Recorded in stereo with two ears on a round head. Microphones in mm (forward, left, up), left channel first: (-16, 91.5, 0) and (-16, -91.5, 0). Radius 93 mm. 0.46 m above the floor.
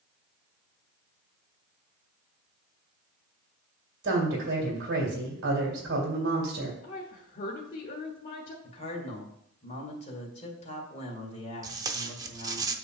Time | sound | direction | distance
4.0 | a woman speaking | 55° right (ahead or behind) | 2.5 m
6.8 | a woman speaking | 40° left (ahead or behind) | 1.2 m
8.6 | a man speaking | 35° left (ahead or behind) | 2.0 m
11.6 | tape being pulled | 15° right (ahead or behind) | 0.6 m